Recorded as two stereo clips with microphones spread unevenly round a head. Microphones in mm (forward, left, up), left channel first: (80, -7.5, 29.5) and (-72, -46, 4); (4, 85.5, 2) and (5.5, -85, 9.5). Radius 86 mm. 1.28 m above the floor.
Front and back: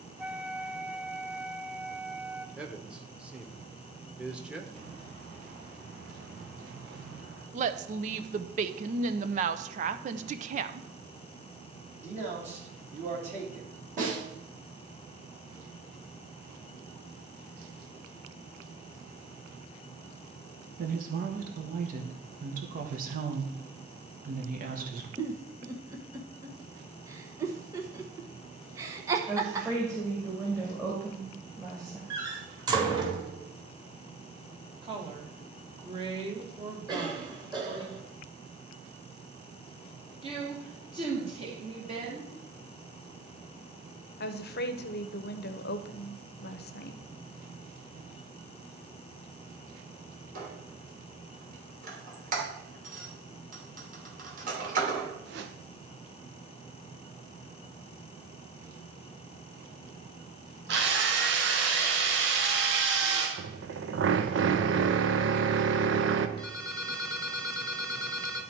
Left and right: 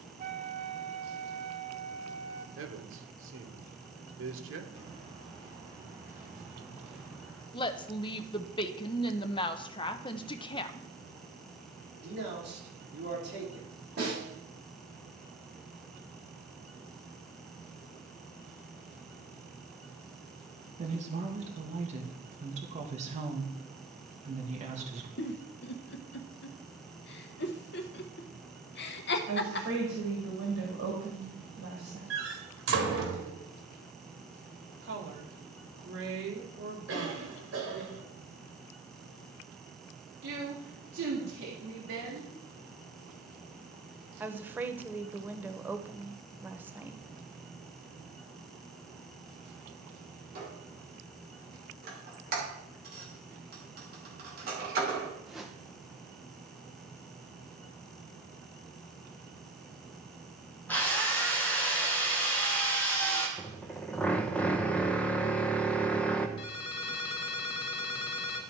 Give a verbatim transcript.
Evans seemed. Is Jet? Let's leave the bacon in the mousetrap and to camp. Denounced. You are taken. Then his varlet alighted and took off his helm, and then he asked his... I was afraid to leave the window open last night. Color, gray or gold? Do, do take me, Ben. I was afraid to leave the window open last night.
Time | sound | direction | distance
0.2 | a flute | 100° right | 0.6 m
2.6 | a man speaking | 85° right | 1.1 m
4.8 | footsteps | 115° right | 1.6 m
7.5 | a woman speaking | 150° left | 0.6 m
12.0 | a man speaking | 120° right | 3.5 m
14.0 | a snare drum | 125° right | 4 m
20.8 | a woman speaking | 140° right | 1.4 m
25.2 | a giggle | 120° left | 0.7 m
29.3 | a woman speaking | 95° right | 2 m
32.1 | a door slam | 100° right | 2 m
34.8 | a woman speaking | 110° right | 1.9 m
36.9 | a cough | 105° right | 3 m
40.2 | a woman speaking | 115° right | 1.7 m
44.2 | a woman speaking | 10° right | 0.7 m
50.4 | a squeak | 130° right | 2.5 m
55.2 | a whoosh | straight behind | 0.9 m
60.7 | a drill | 170° left | 1.8 m
63.4 | a drill | 175° left | 0.6 m
66.4 | a ringtone | 30° left | 1.0 m